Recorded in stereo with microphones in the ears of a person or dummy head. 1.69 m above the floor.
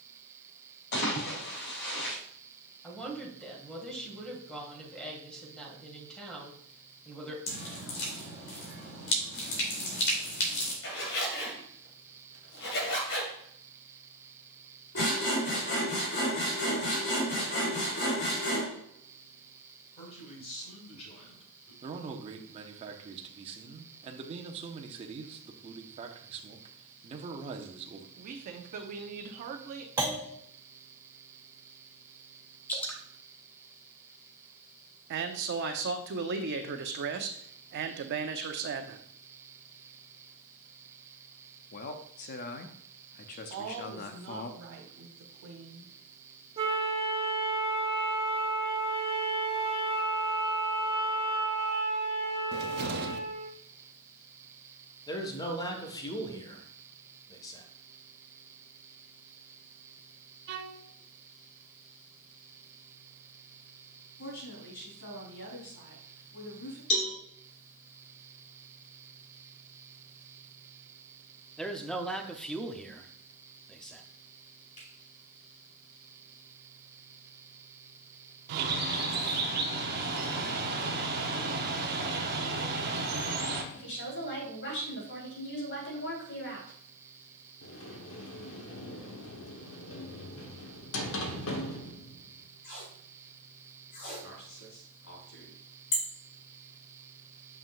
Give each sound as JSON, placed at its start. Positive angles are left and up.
{"t": 0.9, "sound": "a splash", "side_deg": 70, "distance_m": 4.0}
{"t": 2.8, "sound": "a woman speaking", "side_deg": 5, "distance_m": 1.9}
{"t": 7.5, "sound": "dripping", "side_deg": 65, "distance_m": 3.0}
{"t": 10.8, "sound": "a zipper", "side_deg": 70, "distance_m": 1.8}
{"t": 14.9, "sound": "sawing", "side_deg": 60, "distance_m": 2.5}
{"t": 20.0, "sound": "a man speaking", "side_deg": 40, "distance_m": 4.0}
{"t": 21.8, "sound": "a man speaking", "side_deg": -30, "distance_m": 1.0}
{"t": 28.2, "sound": "a woman speaking", "side_deg": -45, "distance_m": 0.8}
{"t": 30.0, "sound": "a clunk", "side_deg": -15, "distance_m": 2.0}
{"t": 32.7, "sound": "dripping", "side_deg": 10, "distance_m": 1.0}
{"t": 35.1, "sound": "a man speaking", "side_deg": -60, "distance_m": 0.7}
{"t": 41.7, "sound": "a man speaking", "side_deg": 50, "distance_m": 0.6}
{"t": 43.5, "sound": "a woman speaking", "side_deg": -70, "distance_m": 1.4}
{"t": 46.6, "sound": "a flute", "side_deg": -25, "distance_m": 0.5}
{"t": 52.5, "sound": "a cupboard door", "side_deg": -55, "distance_m": 0.5}
{"t": 55.1, "sound": "a man speaking", "side_deg": 25, "distance_m": 1.2}
{"t": 60.5, "sound": "a violin", "side_deg": -60, "distance_m": 0.7}
{"t": 64.2, "sound": "a woman speaking", "side_deg": 65, "distance_m": 3.5}
{"t": 66.9, "sound": "a cowbell", "side_deg": 65, "distance_m": 3.5}
{"t": 71.6, "sound": "a man speaking", "side_deg": 5, "distance_m": 0.6}
{"t": 74.8, "sound": "a finger snap", "side_deg": 40, "distance_m": 4.5}
{"t": 78.5, "sound": "a bird", "side_deg": -55, "distance_m": 0.8}
{"t": 83.7, "sound": "a woman speaking", "side_deg": 70, "distance_m": 3.5}
{"t": 87.6, "sound": "a sliding door", "side_deg": 75, "distance_m": 1.0}
{"t": 92.6, "sound": "tape being pulled", "side_deg": 55, "distance_m": 3.0}
{"t": 94.2, "sound": "a man speaking", "side_deg": 70, "distance_m": 4.0}
{"t": 95.9, "sound": "hammering", "side_deg": 65, "distance_m": 2.0}